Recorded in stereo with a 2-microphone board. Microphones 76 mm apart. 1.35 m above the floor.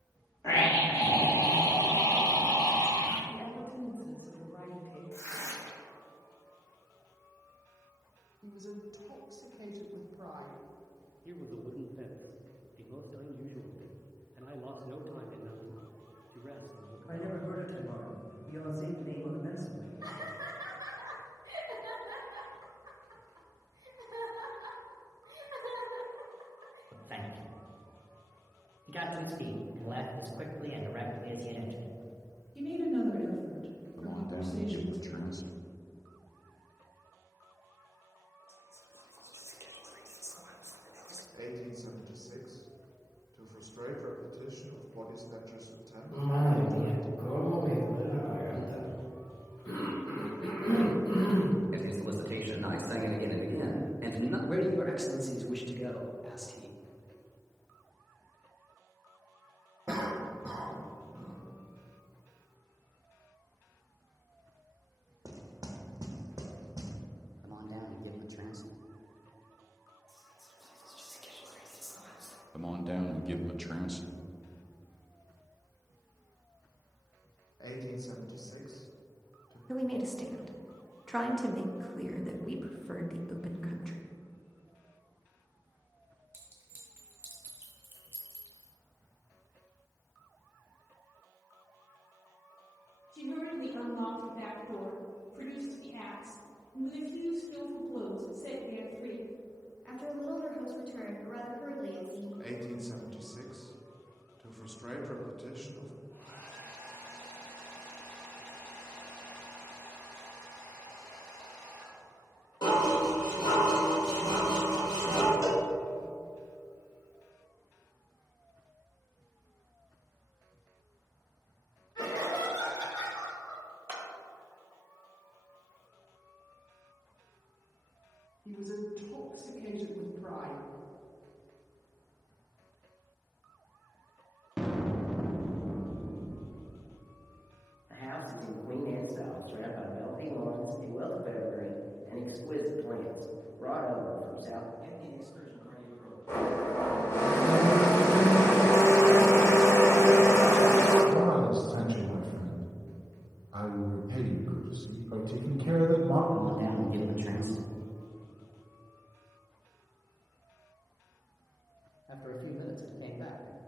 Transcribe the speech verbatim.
He was intoxicated with pride. Here was a wooden fence, a most unusual thing, and I lost no time in nothing to rest. I never heard of tomorrow. You all seem to be able to medicine with me. Thank you. He got to his feet and left as quickly and directly as he had entered. He made another effort. The conversation was transient. eighteen seventy-six, to frustrate repetition of body snatchers attempt. At his solicitation, I sang it again and again, and not where do your excellencies wish to go? Asked he. Come on down and give him a translate. Come on down and give him a trance. eighteen seventy-six. So we made a stand, trying to make clear that we preferred the open country. She hurriedly unlocked the back door, produced the axe, and with a few skillful blows set Dan free. After a little, her host returned, rather hurriedly it seemed. eighteen seventy-six, to frustrate repetition of... He was intoxicated with pride. The house is in Queen Anne's style, surrounded by wealthy lawns, a wealth of evergreen, and exquisite plants, brought over from South Indian excursion party approach. Honest attention, my friend. I will repay your courtesy by taking care of the model. Down and give him a translate. After a few minutes, it came back.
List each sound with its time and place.
0.4 s a scream: 45° left (ahead or behind), 2 m; by 3.2 s 75° left (ahead or behind), 3 m
3.3 s a woman speaking: 25° left (ahead or behind), 1.1 m
5.1 s tearing paper: 40° left (ahead or behind), 1.1 m
8.4 s a woman speaking: 60° right (ahead or behind), 0.7 m
11.2 s a man speaking: 25° right (ahead or behind), 0.6 m
17.1 s a man speaking: 40° left (ahead or behind), 1.1 m
20.0 s laughter: 60° right (ahead or behind), 0.7 m
26.9 s a man speaking: 25° right (ahead or behind), 1.0 m
32.5 s a woman speaking: 5° right (ahead or behind), 1.8 m
34.0 s a man speaking: 60° left (ahead or behind), 0.5 m
38.5 s whispering: 35° right (ahead or behind), 0.6 m
41.3 s a man speaking: 55° right (ahead or behind), 0.6 m
46.1 s a cough: 80° left, 1.3 m
51.7 s a man speaking: 30° right (ahead or behind), 1.0 m
54.5 s a man speaking: 5° left (ahead or behind), 0.8 m
59.9 s a cough: 30° right (ahead or behind), 1.2 m
65.2 s knocking: 55° right (ahead or behind), 0.7 m
67.4 s a man speaking: 55° right (ahead or behind), 0.6 m
70.1 s whispering: centre (ahead or behind), 1.2 m
72.5 s a man speaking: centre (ahead or behind), 0.6 m
77.6 s a man speaking: 65° left (ahead or behind), 0.9 m
79.7 s a woman speaking: 5° left (ahead or behind), 0.6 m
86.3 s a clink: 30° right (ahead or behind), 1.4 m
93.1 s a woman speaking: 45° left (ahead or behind), 1.1 m
99.8 s a woman speaking: 15° left (ahead or behind), 1.4 m
102.4 s a man speaking: centre (ahead or behind), 0.9 m
106.1 s a hair dryer: 30° left (ahead or behind), 1.6 m
112.6 s dishes clattering: 65° left (ahead or behind), 1.4 m
115.4 s a cowbell: 45° right (ahead or behind), 0.9 m
122.0 s laughter: 75° left (ahead or behind), 1.6 m
123.9 s a clap: 30° right (ahead or behind), 1.2 m
128.4 s a woman speaking: 25° left (ahead or behind), 1.2 m
134.6 s an explosion: 10° right (ahead or behind), 0.7 m
137.9 s a man speaking: 25° left (ahead or behind), 1.4 m
144.7 s a man speaking: centre (ahead or behind), 1.7 m
146.3 s a blender: 40° left (ahead or behind), 1.2 m
151.1 s a man speaking: 75° right (ahead or behind), 0.7 m
156.3 s a man speaking: 30° right (ahead or behind), 1.2 m
162.1 s a man speaking: 85° left, 0.8 m